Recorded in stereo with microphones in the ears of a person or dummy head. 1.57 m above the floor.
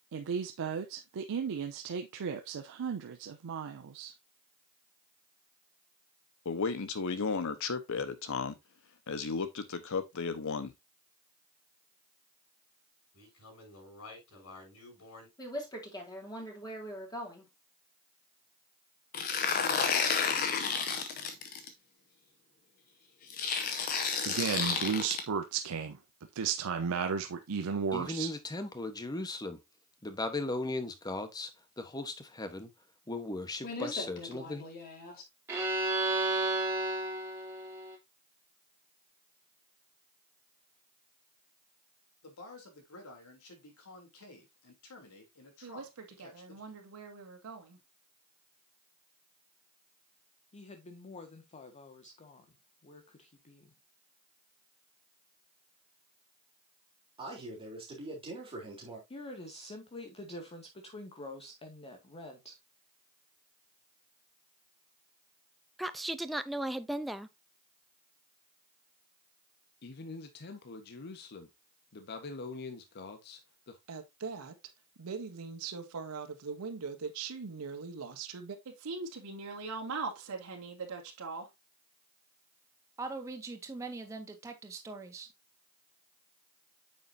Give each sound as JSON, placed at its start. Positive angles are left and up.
{"t": 0.1, "sound": "a woman speaking", "side_deg": -60, "distance_m": 0.7}
{"t": 6.5, "sound": "a man speaking", "side_deg": 70, "distance_m": 1.2}
{"t": 13.1, "sound": "a man speaking", "side_deg": 75, "distance_m": 5.5}
{"t": 15.4, "sound": "a woman speaking", "side_deg": 25, "distance_m": 3.5}
{"t": 19.1, "sound": "tearing paper", "side_deg": 40, "distance_m": 0.7}
{"t": 24.2, "sound": "a man speaking", "side_deg": -75, "distance_m": 0.9}
{"t": 27.9, "sound": "a man speaking", "side_deg": 25, "distance_m": 1.2}
{"t": 33.6, "sound": "a woman speaking", "side_deg": 55, "distance_m": 4.0}
{"t": 35.5, "sound": "a violin", "side_deg": -10, "distance_m": 2.5}
{"t": 42.2, "sound": "a man speaking", "side_deg": 80, "distance_m": 3.0}
{"t": 45.6, "sound": "a woman speaking", "side_deg": -80, "distance_m": 2.0}
{"t": 50.5, "sound": "a woman speaking", "side_deg": 35, "distance_m": 1.8}
{"t": 57.2, "sound": "a man speaking", "side_deg": -30, "distance_m": 3.5}
{"t": 59.1, "sound": "a woman speaking", "side_deg": 30, "distance_m": 2.0}
{"t": 65.8, "sound": "a woman speaking", "side_deg": 5, "distance_m": 0.7}
{"t": 69.8, "sound": "a man speaking", "side_deg": 60, "distance_m": 1.3}
{"t": 73.9, "sound": "a woman speaking", "side_deg": -75, "distance_m": 1.6}
{"t": 78.7, "sound": "a woman speaking", "side_deg": -80, "distance_m": 2.5}
{"t": 83.0, "sound": "a woman speaking", "side_deg": -15, "distance_m": 1.7}